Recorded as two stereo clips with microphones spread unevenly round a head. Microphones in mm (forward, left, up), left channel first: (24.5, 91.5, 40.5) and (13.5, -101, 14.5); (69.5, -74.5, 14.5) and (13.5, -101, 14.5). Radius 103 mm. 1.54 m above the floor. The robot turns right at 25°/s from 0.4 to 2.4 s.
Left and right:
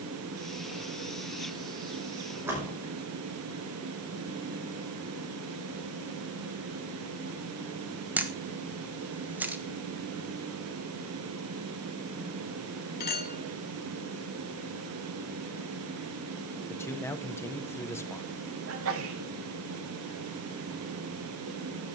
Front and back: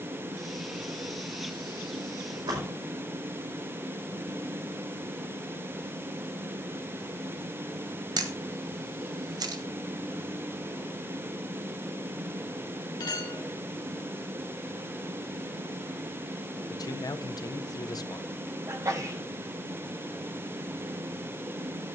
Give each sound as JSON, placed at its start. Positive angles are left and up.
{"t": 2.4, "sound": "a splash", "azimuth_deg": -175, "distance_m": 5.0}
{"t": 8.2, "sound": "a camera shutter", "azimuth_deg": 180, "distance_m": 0.9}
{"t": 13.0, "sound": "a clink", "azimuth_deg": 50, "distance_m": 3.0}
{"t": 16.7, "sound": "a man speaking", "azimuth_deg": 10, "distance_m": 1.3}
{"t": 18.7, "sound": "a sneeze", "azimuth_deg": -110, "distance_m": 1.2}